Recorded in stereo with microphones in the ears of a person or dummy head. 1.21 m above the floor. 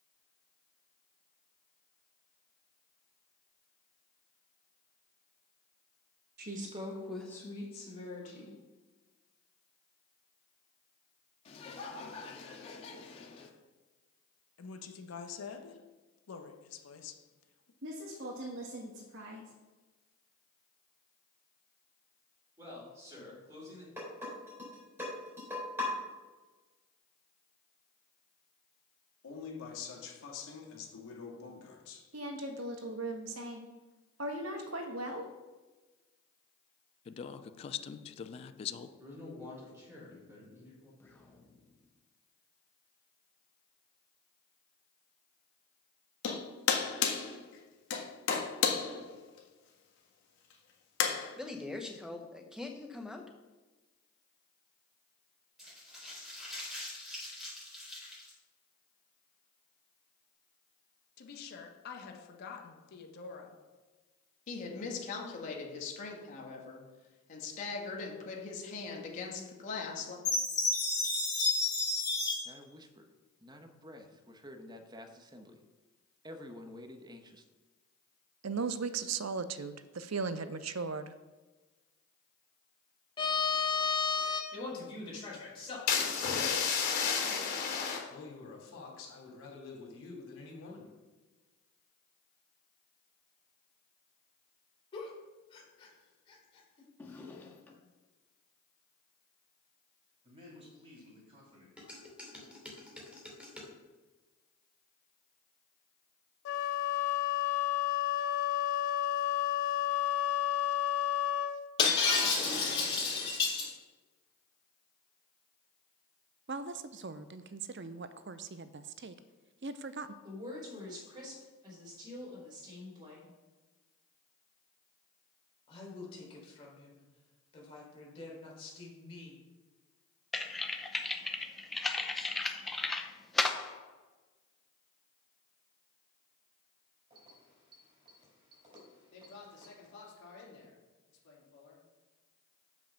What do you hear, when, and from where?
6.4 s a woman speaking: 55° right (ahead or behind), 1.5 m; by 8.5 s 35° left (ahead or behind), 3 m
11.4 s laughter: 40° left (ahead or behind), 1.8 m
14.6 s a woman speaking: 75° left (ahead or behind), 1.2 m
17.8 s a woman speaking: 65° right (ahead or behind), 1.4 m
22.6 s a man speaking: 15° right (ahead or behind), 5 m
24.0 s dishes clattering: 10° right (ahead or behind), 4 m
29.2 s a man speaking: 80° left, 2.5 m
32.1 s a woman speaking: 85° right, 1.4 m
37.0 s a man speaking: 35° left (ahead or behind), 0.6 m
39.0 s a man speaking: 10° right (ahead or behind), 4 m
41.0 s an explosion: 5° left (ahead or behind), 1.2 m
46.2 s hammering: 60° left (ahead or behind), 1.6 m
51.4 s a man speaking: 5° right (ahead or behind), 0.9 m
55.6 s crumpling: centre (ahead or behind), 4.5 m
61.2 s a woman speaking: 65° left (ahead or behind), 1.5 m
64.5 s a woman speaking: 50° left (ahead or behind), 2 m
70.2 s a chime: 30° left (ahead or behind), 4.5 m
72.5 s a man speaking: 20° right (ahead or behind), 1.0 m
78.4 s a woman speaking: 85° right, 0.5 m
83.2 s a violin: 20° left (ahead or behind), 0.6 m
84.5 s a man speaking: 35° left (ahead or behind), 4.5 m
85.9 s a splash: 60° left (ahead or behind), 3.5 m
88.1 s a man speaking: 90° left, 3 m
94.9 s a giggle: 35° left (ahead or behind), 2 m
97.0 s a drawer: 15° left (ahead or behind), 1.3 m
100.2 s a man speaking: 40° right (ahead or behind), 2.5 m
101.8 s dishes clattering: centre (ahead or behind), 2.5 m
106.5 s a flute: 80° left, 0.6 m
111.8 s breaking glass: 35° left (ahead or behind), 4.5 m
116.5 s a woman speaking: 55° right (ahead or behind), 0.5 m
120.2 s a woman speaking: 20° right (ahead or behind), 3.5 m
125.7 s a woman speaking: 35° left (ahead or behind), 4 m
130.3 s typing on a keyboard: 5° left (ahead or behind), 0.7 m
137.1 s keys jangling: 25° right (ahead or behind), 4 m
139.1 s a man speaking: 70° left (ahead or behind), 3 m